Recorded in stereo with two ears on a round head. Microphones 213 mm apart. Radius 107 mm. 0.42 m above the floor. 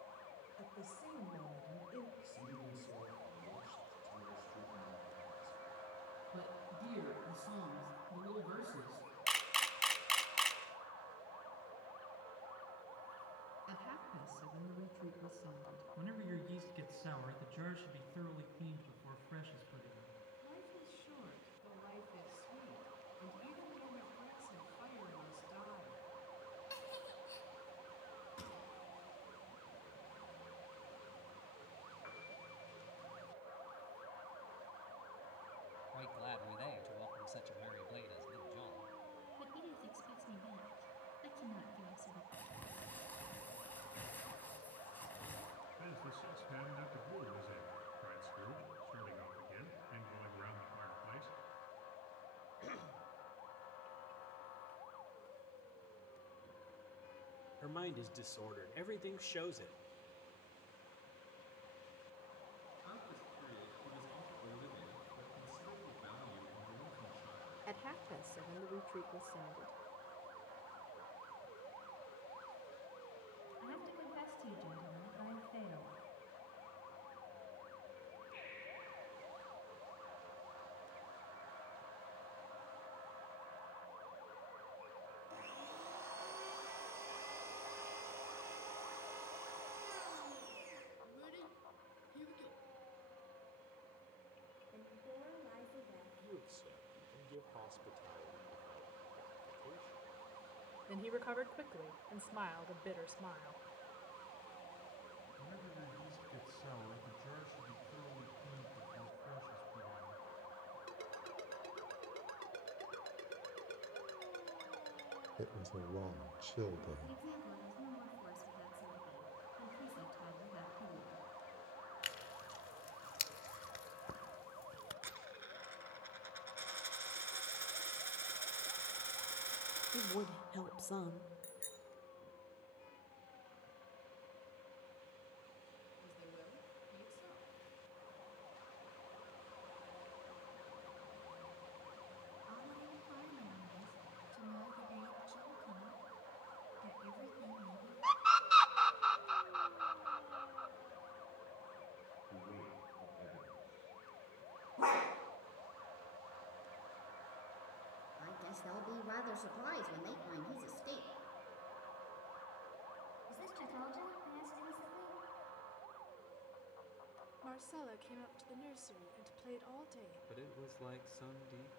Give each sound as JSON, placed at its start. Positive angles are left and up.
{"t": 0.6, "sound": "a woman speaking", "side_deg": 35, "distance_m": 2.0}
{"t": 2.2, "sound": "a man speaking", "side_deg": 80, "distance_m": 9.0}
{"t": 6.3, "sound": "a man speaking", "side_deg": -50, "distance_m": 5.0}
{"t": 9.3, "sound": "a camera shutter", "side_deg": 0, "distance_m": 1.8}
{"t": 13.7, "sound": "a woman speaking", "side_deg": -75, "distance_m": 4.0}
{"t": 16.0, "sound": "a man speaking", "side_deg": -65, "distance_m": 3.0}
{"t": 20.4, "sound": "a woman speaking", "side_deg": 75, "distance_m": 5.0}
{"t": 26.7, "sound": "a giggle", "side_deg": 15, "distance_m": 3.0}
{"t": 28.4, "sound": "a pop", "side_deg": 60, "distance_m": 7.0}
{"t": 32.0, "sound": "a piano", "side_deg": 65, "distance_m": 6.0}
{"t": 35.9, "sound": "a man speaking", "side_deg": 30, "distance_m": 2.0}
{"t": 39.4, "sound": "a woman speaking", "side_deg": 30, "distance_m": 5.5}
{"t": 42.3, "sound": "crumpling", "side_deg": 10, "distance_m": 3.5}
{"t": 45.8, "sound": "a man speaking", "side_deg": -70, "distance_m": 4.5}
{"t": 52.6, "sound": "a cough", "side_deg": 45, "distance_m": 1.3}
{"t": 57.6, "sound": "a man speaking", "side_deg": 15, "distance_m": 0.9}
{"t": 62.9, "sound": "a man speaking", "side_deg": 80, "distance_m": 5.5}
{"t": 67.7, "sound": "a woman speaking", "side_deg": -10, "distance_m": 0.8}
{"t": 73.6, "sound": "a woman speaking", "side_deg": 65, "distance_m": 2.0}
{"t": 78.3, "sound": "breathing", "side_deg": 40, "distance_m": 6.0}
{"t": 85.3, "sound": "a blender", "side_deg": -10, "distance_m": 4.0}
{"t": 91.0, "sound": "a child speaking", "side_deg": 80, "distance_m": 3.5}
{"t": 94.7, "sound": "a woman speaking", "side_deg": 0, "distance_m": 8.5}
{"t": 96.2, "sound": "a man speaking", "side_deg": -25, "distance_m": 1.3}
{"t": 100.9, "sound": "a woman speaking", "side_deg": -5, "distance_m": 1.1}
{"t": 105.4, "sound": "a man speaking", "side_deg": 20, "distance_m": 3.0}
{"t": 110.9, "sound": "a ringtone", "side_deg": -80, "distance_m": 5.0}
{"t": 115.4, "sound": "a man speaking", "side_deg": -25, "distance_m": 1.6}
{"t": 117.0, "sound": "a woman speaking", "side_deg": 70, "distance_m": 5.5}
{"t": 122.0, "sound": "tearing paper", "side_deg": 40, "distance_m": 1.6}
{"t": 125.0, "sound": "a dropped coin", "side_deg": -10, "distance_m": 2.0}
{"t": 129.9, "sound": "a woman speaking", "side_deg": 25, "distance_m": 0.8}
{"t": 131.4, "sound": "a bicycle bell", "side_deg": 10, "distance_m": 2.0}
{"t": 136.0, "sound": "a woman speaking", "side_deg": 60, "distance_m": 3.5}
{"t": 142.5, "sound": "a woman speaking", "side_deg": -55, "distance_m": 4.5}
{"t": 148.0, "sound": "a scream", "side_deg": -5, "distance_m": 0.8}
{"t": 152.3, "sound": "a man speaking", "side_deg": 45, "distance_m": 8.0}
{"t": 154.8, "sound": "a dog barking", "side_deg": 75, "distance_m": 8.5}
{"t": 158.2, "sound": "a woman speaking", "side_deg": 15, "distance_m": 5.5}
{"t": 163.3, "sound": "a woman speaking", "side_deg": 70, "distance_m": 4.5}
{"t": 167.4, "sound": "a woman speaking", "side_deg": 0, "distance_m": 1.0}
{"t": 170.3, "sound": "a man speaking", "side_deg": 5, "distance_m": 1.0}